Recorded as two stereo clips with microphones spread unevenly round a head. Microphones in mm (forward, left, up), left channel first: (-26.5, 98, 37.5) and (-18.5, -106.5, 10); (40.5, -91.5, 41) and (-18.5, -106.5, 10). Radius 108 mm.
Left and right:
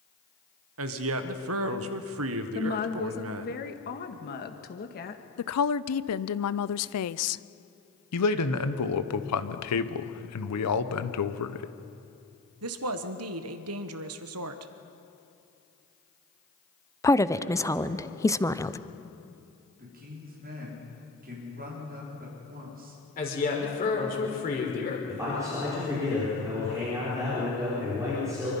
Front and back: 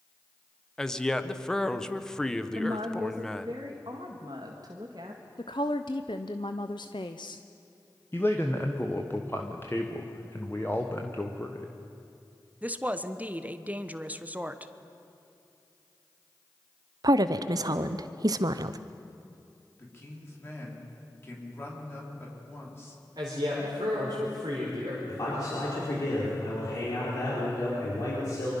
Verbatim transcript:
As yet, the pharaohs were free of the The mug was earthborn a men. very odd mug to look at. The color deepened in my mother's face. He laid an envelope upon the table, and we all bent over it. This was indeed a dangerous resort. Part of it, Miss Holland. He smiled. The king's men can run them at once. As yet, the pharaohs were free of the earthborn men. If I decide to forgive, I will hang out that window and wait until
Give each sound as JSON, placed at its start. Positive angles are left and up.
{"t": 0.8, "sound": "a woman speaking", "azimuth_deg": -70, "distance_m": 1.4}
{"t": 2.5, "sound": "a woman speaking", "azimuth_deg": 135, "distance_m": 1.7}
{"t": 5.4, "sound": "a woman speaking", "azimuth_deg": 70, "distance_m": 0.6}
{"t": 8.1, "sound": "a man speaking", "azimuth_deg": 95, "distance_m": 1.1}
{"t": 12.6, "sound": "a woman speaking", "azimuth_deg": -95, "distance_m": 1.1}
{"t": 17.0, "sound": "a woman speaking", "azimuth_deg": 170, "distance_m": 0.6}
{"t": 19.8, "sound": "a man speaking", "azimuth_deg": -35, "distance_m": 5.0}
{"t": 23.2, "sound": "a woman speaking", "azimuth_deg": 140, "distance_m": 5.0}
{"t": 25.1, "sound": "a man speaking", "azimuth_deg": -10, "distance_m": 5.0}